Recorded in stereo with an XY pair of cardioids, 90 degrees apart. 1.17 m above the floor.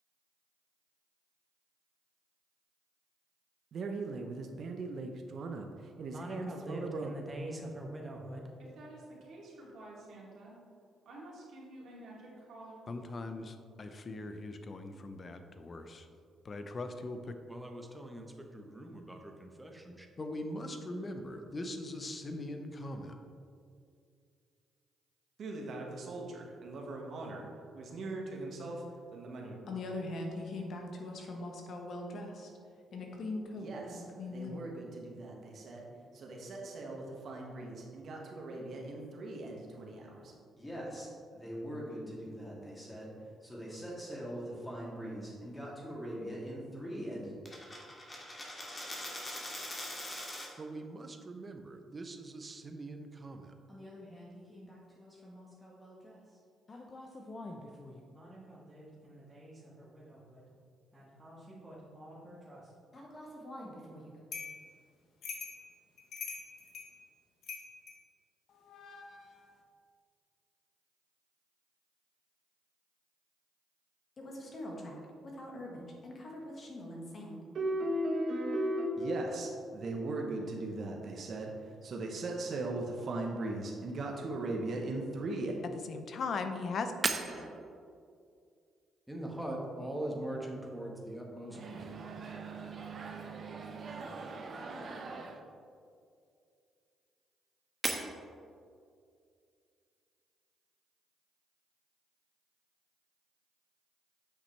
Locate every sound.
3.7 s a man speaking: 55° right, 0.6 m
6.1 s a man speaking: 20° right, 1.4 m
8.6 s a woman speaking: 65° right, 2.5 m
12.9 s a man speaking: 45° left, 0.6 m
17.5 s a man speaking: 5° right, 1.0 m
20.2 s a man speaking: 35° left, 0.8 m
25.4 s a man speaking: 60° right, 1.5 m
29.7 s a woman speaking: 65° left, 1.2 m
33.6 s a man speaking: 55° right, 1.6 m
40.6 s a man speaking: 25° left, 2.5 m
47.5 s a dropped coin: 30° left, 1.6 m
50.6 s a man speaking: 25° right, 0.7 m
53.7 s a woman speaking: 15° left, 1.5 m
56.7 s a woman speaking: 40° left, 0.6 m
58.1 s a man speaking: 5° right, 1.7 m
62.9 s a woman speaking: 40° left, 2 m
64.3 s a bell: 70° left, 1.1 m
68.5 s a squeak: 70° left, 0.8 m
74.2 s a woman speaking: 50° left, 1.7 m
77.5 s a piano: 55° right, 1.1 m
79.0 s a man speaking: 50° right, 0.9 m
85.6 s a woman speaking: 60° left, 0.6 m
87.0 s breaking glass: 30° right, 0.8 m
89.1 s a man speaking: 5° left, 1.4 m
91.5 s a microwave: 45° right, 0.8 m
97.8 s breaking glass: 25° right, 1.1 m